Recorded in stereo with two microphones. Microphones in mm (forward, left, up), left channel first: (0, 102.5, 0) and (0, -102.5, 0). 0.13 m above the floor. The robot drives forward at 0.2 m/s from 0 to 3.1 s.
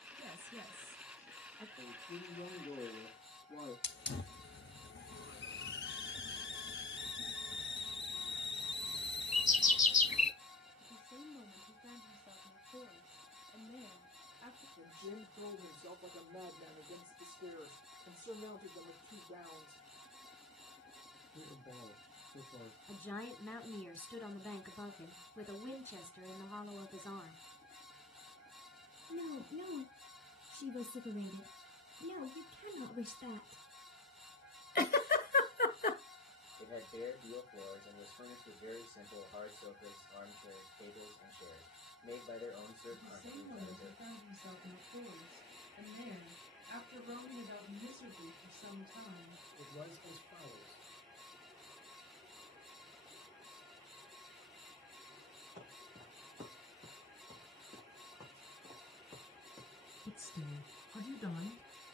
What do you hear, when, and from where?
0.2 s a woman speaking: 5° right (ahead or behind), 1.6 m; by 1.7 s centre (ahead or behind), 1.7 m
1.8 s a man speaking: 25° left (ahead or behind), 5.5 m
3.8 s a hiss: 65° left (ahead or behind), 0.7 m
9.3 s a bird: 40° left (ahead or behind), 0.7 m
10.8 s a woman speaking: 10° right (ahead or behind), 4 m
14.8 s a woman speaking: 20° right (ahead or behind), 7.5 m
21.3 s a man speaking: 35° left (ahead or behind), 4 m
22.9 s a woman speaking: 10° left (ahead or behind), 1.1 m
29.1 s a woman speaking: 40° right (ahead or behind), 1.7 m
34.8 s a giggle: 45° left (ahead or behind), 0.9 m
36.6 s a man speaking: 25° right (ahead or behind), 8.5 m
42.9 s a woman speaking: 50° right (ahead or behind), 5.5 m
49.6 s a man speaking: 20° left (ahead or behind), 2 m
55.6 s footsteps: 20° right (ahead or behind), 7 m; by 59.7 s 10° right (ahead or behind), 5 m
60.0 s a woman speaking: 10° left (ahead or behind), 1.5 m